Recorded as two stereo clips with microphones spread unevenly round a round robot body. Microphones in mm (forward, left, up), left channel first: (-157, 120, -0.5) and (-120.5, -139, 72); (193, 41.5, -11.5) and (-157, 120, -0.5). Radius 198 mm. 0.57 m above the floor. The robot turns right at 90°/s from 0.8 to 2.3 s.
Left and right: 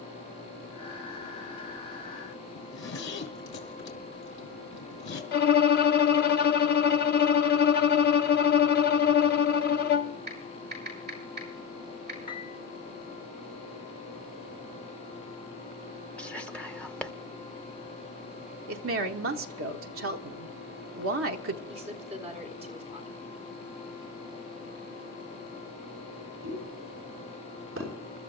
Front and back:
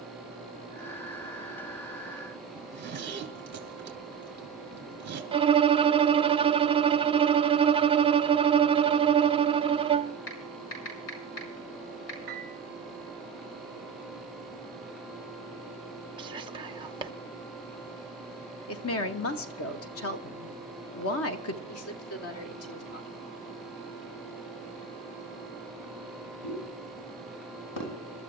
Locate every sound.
2.5 s a zipper: 105° left, 3 m
5.3 s a violin: 95° left, 0.5 m
10.3 s typing on a keyboard: 10° right, 5 m
12.3 s a piano: 125° left, 1.6 m
16.2 s whispering: 110° left, 0.8 m
18.7 s a woman speaking: 45° right, 0.8 m
21.7 s a woman speaking: 15° left, 1.8 m
26.4 s a pop: 25° right, 6.5 m